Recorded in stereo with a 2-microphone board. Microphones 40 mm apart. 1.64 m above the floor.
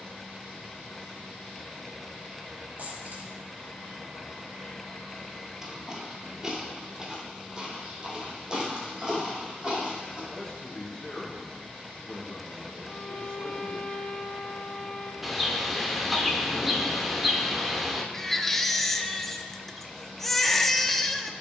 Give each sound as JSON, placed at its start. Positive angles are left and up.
{"t": 2.8, "sound": "a dropped coin", "side_deg": -50, "distance_m": 5.5}
{"t": 5.6, "sound": "footsteps", "side_deg": -15, "distance_m": 2.0}
{"t": 10.3, "sound": "a man speaking", "side_deg": 20, "distance_m": 4.0}
{"t": 12.9, "sound": "a violin", "side_deg": 10, "distance_m": 1.3}
{"t": 15.2, "sound": "a bird", "side_deg": -5, "distance_m": 1.6}
{"t": 18.1, "sound": "a baby crying", "side_deg": 5, "distance_m": 0.7}